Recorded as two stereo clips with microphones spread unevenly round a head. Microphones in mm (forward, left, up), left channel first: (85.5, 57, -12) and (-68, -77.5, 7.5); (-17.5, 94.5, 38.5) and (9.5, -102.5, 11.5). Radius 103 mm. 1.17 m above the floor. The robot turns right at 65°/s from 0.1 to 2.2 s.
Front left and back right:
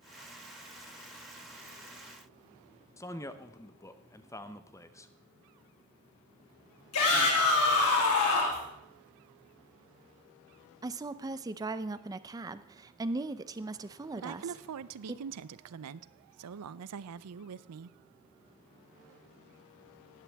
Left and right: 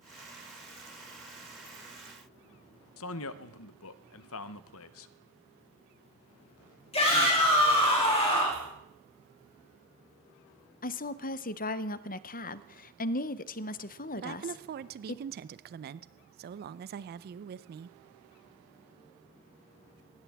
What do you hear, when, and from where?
3.0 s a man speaking: 120° left, 0.7 m
6.9 s a shout: 35° left, 2.5 m
10.8 s a woman speaking: 150° left, 0.5 m
14.2 s a woman speaking: 125° right, 0.5 m